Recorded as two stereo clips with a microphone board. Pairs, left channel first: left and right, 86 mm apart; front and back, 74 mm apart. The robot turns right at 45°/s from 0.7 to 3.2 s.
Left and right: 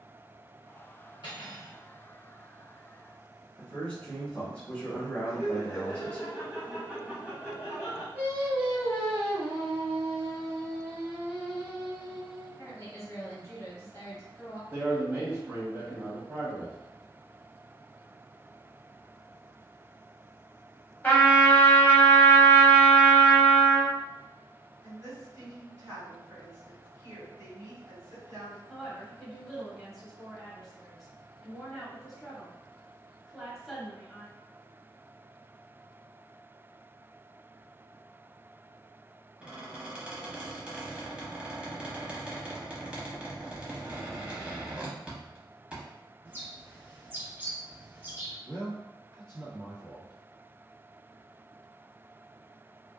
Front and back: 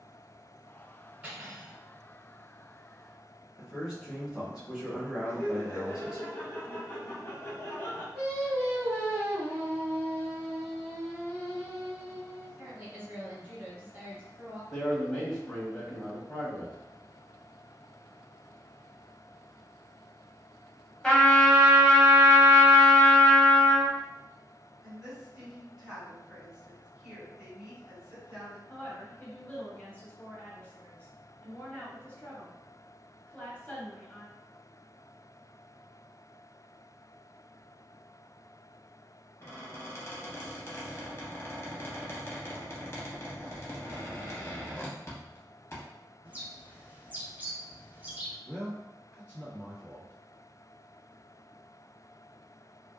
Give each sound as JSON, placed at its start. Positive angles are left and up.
{"t": 1.2, "sound": "cutlery clinking", "azimuth_deg": 110, "distance_m": 1.4}
{"t": 3.6, "sound": "a man speaking", "azimuth_deg": 130, "distance_m": 1.0}
{"t": 5.2, "sound": "laughter", "azimuth_deg": -20, "distance_m": 1.1}
{"t": 8.1, "sound": "singing", "azimuth_deg": -45, "distance_m": 1.4}
{"t": 12.6, "sound": "a woman speaking", "azimuth_deg": 125, "distance_m": 1.3}
{"t": 14.7, "sound": "a man speaking", "azimuth_deg": -75, "distance_m": 1.0}
{"t": 21.0, "sound": "a trumpet", "azimuth_deg": 65, "distance_m": 0.8}
{"t": 24.8, "sound": "a woman speaking", "azimuth_deg": -90, "distance_m": 1.7}
{"t": 28.7, "sound": "a woman speaking", "azimuth_deg": 5, "distance_m": 0.9}
{"t": 39.4, "sound": "a squeak", "azimuth_deg": -20, "distance_m": 0.7}
{"t": 46.2, "sound": "a bird", "azimuth_deg": -135, "distance_m": 0.6}
{"t": 48.5, "sound": "a man speaking", "azimuth_deg": -120, "distance_m": 1.6}